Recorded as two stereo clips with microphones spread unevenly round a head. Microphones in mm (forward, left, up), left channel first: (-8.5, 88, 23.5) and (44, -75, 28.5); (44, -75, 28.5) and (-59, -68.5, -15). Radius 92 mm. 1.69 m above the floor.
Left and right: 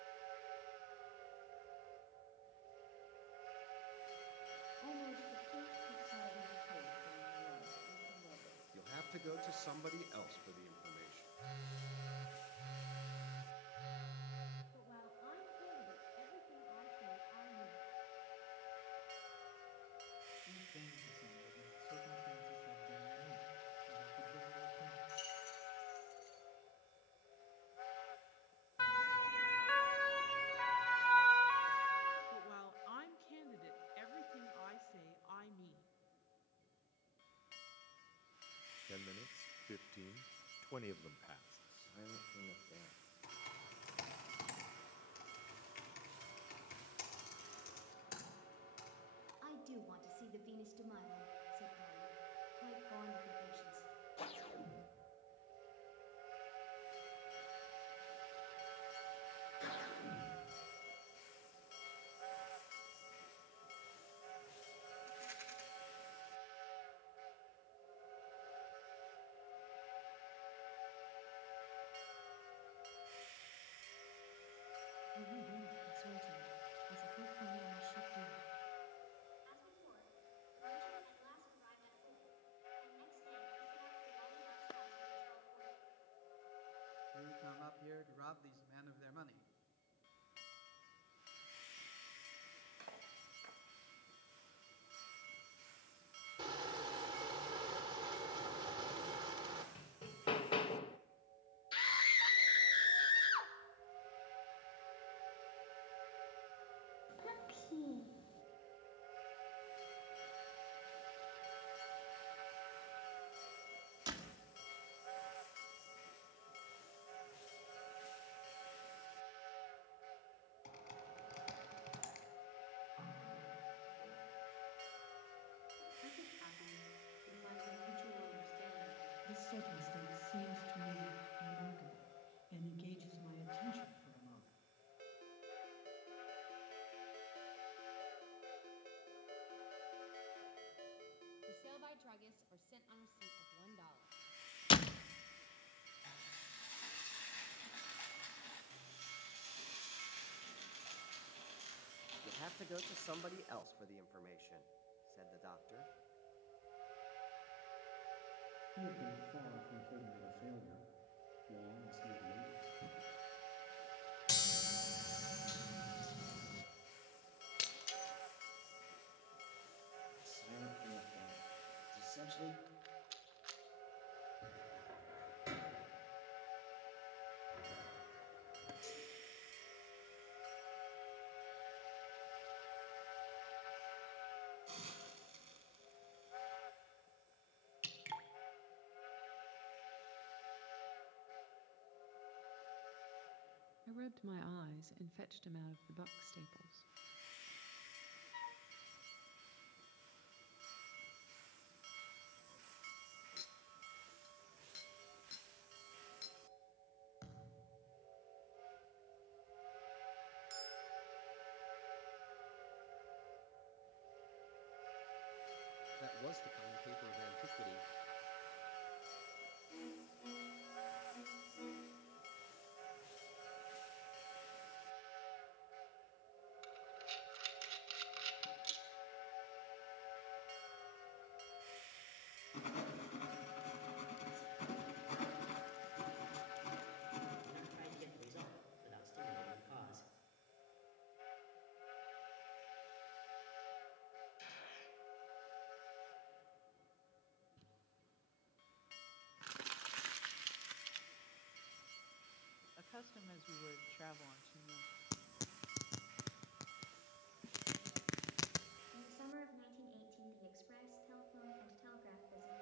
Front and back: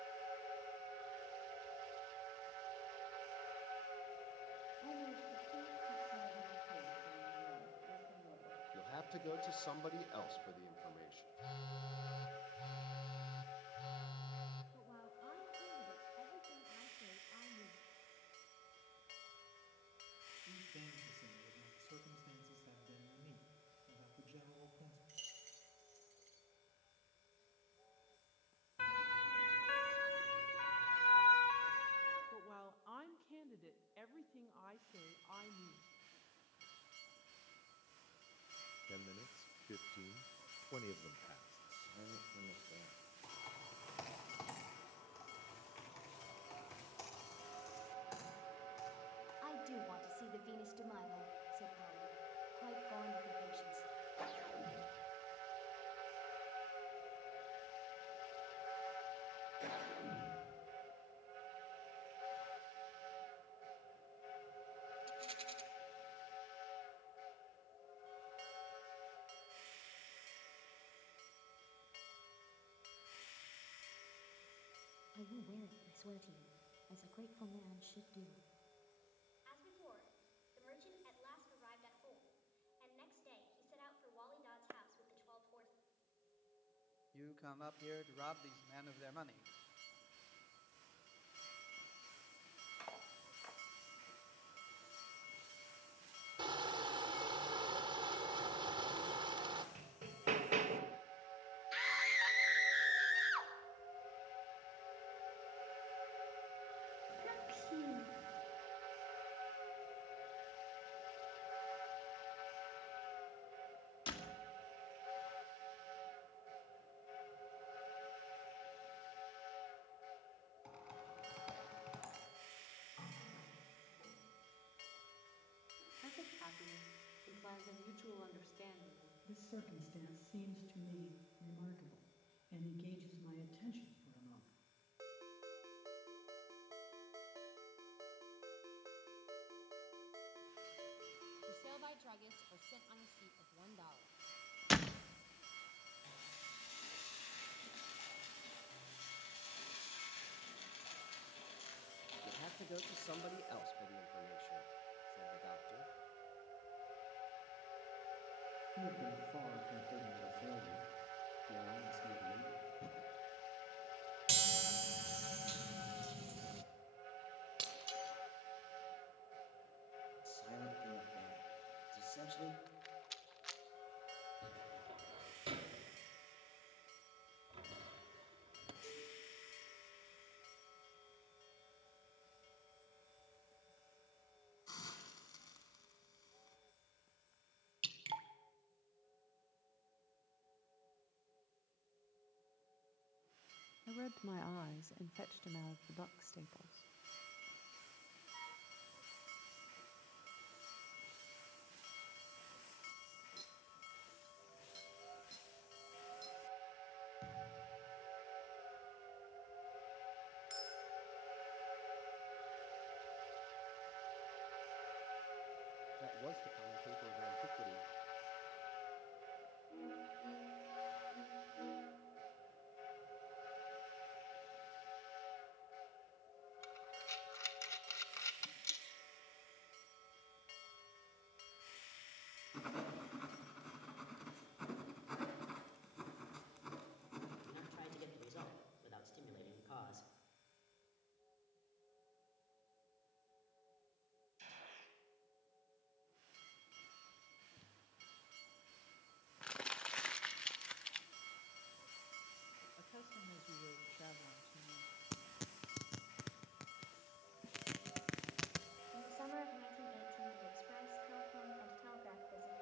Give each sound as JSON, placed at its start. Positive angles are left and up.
{"t": 4.8, "sound": "a woman speaking", "azimuth_deg": 35, "distance_m": 3.0}
{"t": 8.7, "sound": "a man speaking", "azimuth_deg": -45, "distance_m": 1.6}
{"t": 11.4, "sound": "a phone buzzing", "azimuth_deg": -40, "distance_m": 1.2}
{"t": 14.7, "sound": "a woman speaking", "azimuth_deg": 55, "distance_m": 1.4}
{"t": 20.5, "sound": "a man speaking", "azimuth_deg": -170, "distance_m": 2.5}
{"t": 25.1, "sound": "keys jangling", "azimuth_deg": 145, "distance_m": 8.5}
{"t": 28.8, "sound": "a siren", "azimuth_deg": 40, "distance_m": 2.5}
{"t": 32.3, "sound": "a woman speaking", "azimuth_deg": 80, "distance_m": 0.9}
{"t": 38.9, "sound": "a man speaking", "azimuth_deg": 30, "distance_m": 0.5}
{"t": 41.7, "sound": "a man speaking", "azimuth_deg": -170, "distance_m": 1.4}
{"t": 43.2, "sound": "typing on a keyboard", "azimuth_deg": 70, "distance_m": 5.0}
{"t": 49.4, "sound": "a woman speaking", "azimuth_deg": -100, "distance_m": 3.0}
{"t": 54.2, "sound": "a whoosh", "azimuth_deg": 55, "distance_m": 0.9}
{"t": 59.6, "sound": "a whoosh", "azimuth_deg": 135, "distance_m": 4.5}
{"t": 65.1, "sound": "a rattle", "azimuth_deg": -150, "distance_m": 2.0}
{"t": 75.1, "sound": "a woman speaking", "azimuth_deg": -70, "distance_m": 2.0}
{"t": 79.5, "sound": "a woman speaking", "azimuth_deg": -75, "distance_m": 5.5}
{"t": 84.7, "sound": "a clap", "azimuth_deg": 75, "distance_m": 0.5}
{"t": 87.1, "sound": "a man speaking", "azimuth_deg": -90, "distance_m": 1.3}
{"t": 92.8, "sound": "cutlery clinking", "azimuth_deg": -60, "distance_m": 1.3}
{"t": 96.4, "sound": "crushing", "azimuth_deg": -135, "distance_m": 1.9}
{"t": 99.8, "sound": "hammering", "azimuth_deg": 165, "distance_m": 0.6}
{"t": 101.7, "sound": "a scream", "azimuth_deg": 55, "distance_m": 0.7}
{"t": 107.1, "sound": "a child speaking", "azimuth_deg": 170, "distance_m": 1.3}
{"t": 114.1, "sound": "a door slam", "azimuth_deg": -10, "distance_m": 2.0}
{"t": 120.7, "sound": "typing on a keyboard", "azimuth_deg": 75, "distance_m": 2.5}
{"t": 123.0, "sound": "a running tap", "azimuth_deg": -20, "distance_m": 3.5}
{"t": 126.0, "sound": "a woman speaking", "azimuth_deg": -60, "distance_m": 4.0}
{"t": 129.2, "sound": "a man speaking", "azimuth_deg": 50, "distance_m": 3.0}
{"t": 135.0, "sound": "a ringtone", "azimuth_deg": -115, "distance_m": 1.1}
{"t": 141.5, "sound": "a woman speaking", "azimuth_deg": -135, "distance_m": 1.3}
{"t": 144.7, "sound": "a door slam", "azimuth_deg": 55, "distance_m": 0.6}
{"t": 146.0, "sound": "dishes clattering", "azimuth_deg": 30, "distance_m": 8.0}
{"t": 148.7, "sound": "dishes clattering", "azimuth_deg": -20, "distance_m": 9.0}
{"t": 152.2, "sound": "a man speaking", "azimuth_deg": 5, "distance_m": 1.1}
{"t": 158.8, "sound": "a man speaking", "azimuth_deg": -115, "distance_m": 2.5}
{"t": 162.8, "sound": "typing on a keyboard", "azimuth_deg": -75, "distance_m": 0.9}
{"t": 164.3, "sound": "a chime", "azimuth_deg": 160, "distance_m": 0.8}
{"t": 167.6, "sound": "breaking glass", "azimuth_deg": 115, "distance_m": 1.7}
{"t": 170.2, "sound": "a man speaking", "azimuth_deg": -20, "distance_m": 2.5}
{"t": 172.7, "sound": "a rattle", "azimuth_deg": -90, "distance_m": 1.8}
{"t": 174.4, "sound": "a cupboard door", "azimuth_deg": -145, "distance_m": 2.0}
{"t": 178.8, "sound": "a chime", "azimuth_deg": 35, "distance_m": 0.9}
{"t": 184.7, "sound": "a hiss", "azimuth_deg": -25, "distance_m": 3.0}
{"t": 187.8, "sound": "dripping", "azimuth_deg": -150, "distance_m": 1.4}
{"t": 193.9, "sound": "a woman speaking", "azimuth_deg": -55, "distance_m": 0.6}
{"t": 198.3, "sound": "a flute", "azimuth_deg": 85, "distance_m": 0.8}
{"t": 203.4, "sound": "a clink", "azimuth_deg": 100, "distance_m": 1.0}
{"t": 207.2, "sound": "a thud", "azimuth_deg": 35, "distance_m": 4.5}
{"t": 210.5, "sound": "a bell", "azimuth_deg": -100, "distance_m": 6.5}
{"t": 216.0, "sound": "a man speaking", "azimuth_deg": 80, "distance_m": 0.7}
{"t": 219.7, "sound": "a violin", "azimuth_deg": 30, "distance_m": 1.3}
{"t": 226.6, "sound": "breathing", "azimuth_deg": -65, "distance_m": 1.8}
{"t": 232.5, "sound": "writing", "azimuth_deg": 65, "distance_m": 2.5}
{"t": 237.5, "sound": "a man speaking", "azimuth_deg": -30, "distance_m": 5.5}
{"t": 244.4, "sound": "a gunshot", "azimuth_deg": 135, "distance_m": 2.5}
{"t": 247.6, "sound": "crumpling", "azimuth_deg": -80, "distance_m": 0.8}
{"t": 252.8, "sound": "a woman speaking", "azimuth_deg": 25, "distance_m": 1.2}
{"t": 255.1, "sound": "tearing paper", "azimuth_deg": 45, "distance_m": 0.5}
{"t": 258.9, "sound": "a woman speaking", "azimuth_deg": -110, "distance_m": 4.0}